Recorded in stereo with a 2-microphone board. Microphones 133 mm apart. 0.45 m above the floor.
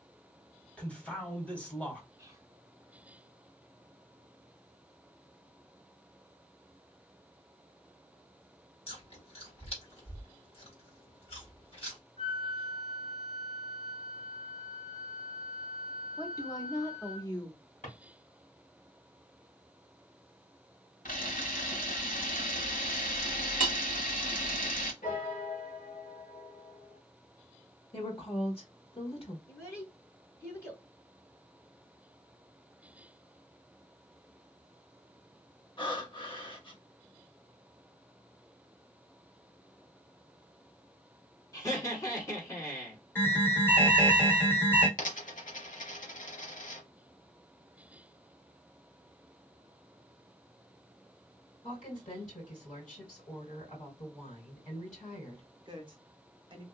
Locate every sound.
0.8 s a man speaking: 10° left (ahead or behind), 1.5 m
2.2 s whispering: 20° right (ahead or behind), 0.8 m
8.9 s chewing: 45° left (ahead or behind), 1.6 m
12.2 s a flute: 55° left (ahead or behind), 1.3 m
16.2 s a woman speaking: 25° left (ahead or behind), 1.1 m
17.8 s a drawer: 70° left (ahead or behind), 1.8 m
21.1 s a camera shutter: 75° left (ahead or behind), 1.0 m
25.0 s a piano: 75° left (ahead or behind), 1.2 m
27.9 s a woman speaking: 45° left (ahead or behind), 1.3 m
29.5 s a child speaking: 20° left (ahead or behind), 0.9 m
35.8 s breathing: 35° left (ahead or behind), 0.7 m
41.5 s laughter: 25° left (ahead or behind), 1.5 m
43.1 s an alarm: 20° left (ahead or behind), 1.4 m
45.0 s a dropped coin: 70° left (ahead or behind), 0.8 m
51.6 s a woman speaking: 60° left (ahead or behind), 2 m
55.6 s a woman speaking: 35° right (ahead or behind), 1.0 m